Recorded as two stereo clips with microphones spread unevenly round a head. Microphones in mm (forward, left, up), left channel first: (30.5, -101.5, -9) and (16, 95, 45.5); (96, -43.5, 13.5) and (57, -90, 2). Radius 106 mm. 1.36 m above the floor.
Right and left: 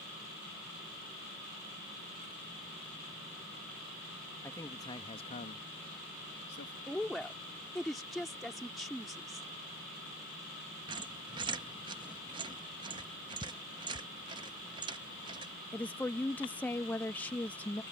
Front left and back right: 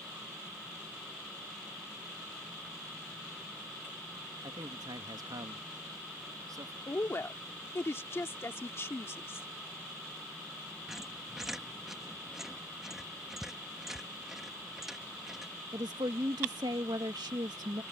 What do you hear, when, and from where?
4.4 s a man speaking: 170° right; by 6.8 s 120° right
6.9 s a woman speaking: 5° left
10.9 s a squeak: 130° left
15.7 s a woman speaking: 170° right